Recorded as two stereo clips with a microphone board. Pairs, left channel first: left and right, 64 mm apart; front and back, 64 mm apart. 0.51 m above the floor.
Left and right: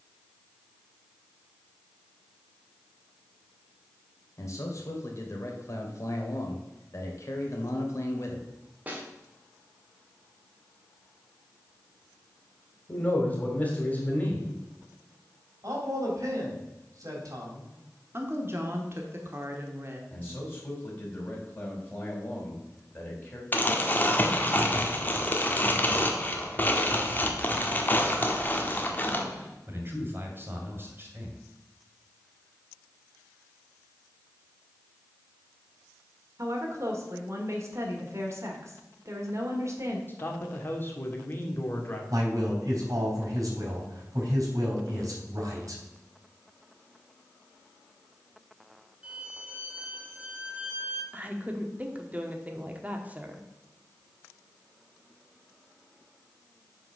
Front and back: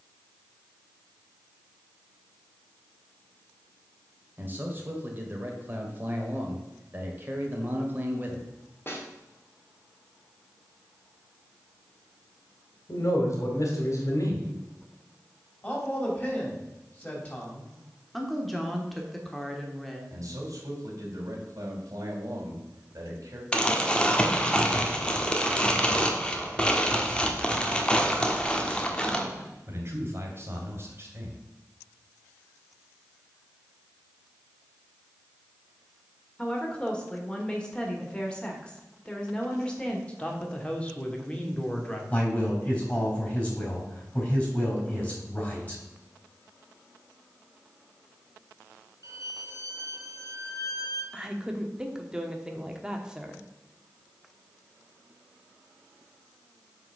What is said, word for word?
And so swiftly did the Red Cloud fly along that it carried the monoplane with it. Who knows what mysteries beneath? "I'll pour the pen," said Tom. Uncle John took the card and read. And so swiftly did the Red Cloud fly along that it carried... But in truth I saw no such thing. However closely one may study the fair sex, there is no understanding. Stop at the house where the green door drives. My will is all for his will, for his will is right. I couldn't think of doing a thing like that, sir.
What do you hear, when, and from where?
4.4 s a man speaking: 125° left, 2.0 m
8.9 s a snare drum: 35° right, 1.7 m
12.9 s a man speaking: 30° left, 2 m
15.6 s a man speaking: 65° right, 2.5 m
18.1 s a woman speaking: 90° right, 1.1 m
20.1 s a man speaking: 150° left, 3 m
23.5 s crumpling: 60° left, 1.0 m
29.7 s a man speaking: 140° right, 1.7 m
36.4 s a woman speaking: 70° right, 1.7 m
40.1 s a man speaking: 60° left, 1.5 m
42.1 s a man speaking: 65° right, 3.5 m
49.0 s a violin: 160° right, 1.6 m
51.1 s a woman speaking: 115° right, 1.0 m